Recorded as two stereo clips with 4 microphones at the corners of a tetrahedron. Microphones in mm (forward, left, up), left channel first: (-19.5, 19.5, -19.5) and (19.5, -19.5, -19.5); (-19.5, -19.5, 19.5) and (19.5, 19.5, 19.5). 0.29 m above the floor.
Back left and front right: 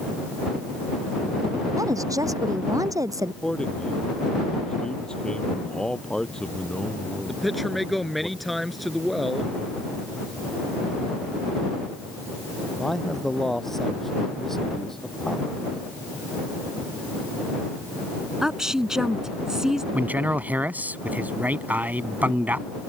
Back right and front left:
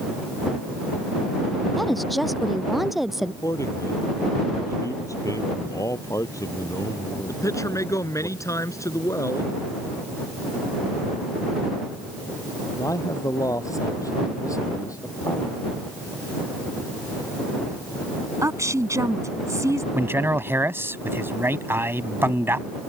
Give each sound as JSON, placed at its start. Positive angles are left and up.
{"t": 1.8, "sound": "a woman speaking", "azimuth_deg": -45}
{"t": 3.4, "sound": "a man speaking", "azimuth_deg": -150}
{"t": 7.3, "sound": "a man speaking", "azimuth_deg": -135}
{"t": 12.8, "sound": "a man speaking", "azimuth_deg": -140}
{"t": 18.4, "sound": "a woman speaking", "azimuth_deg": 35}
{"t": 19.9, "sound": "a man speaking", "azimuth_deg": 10}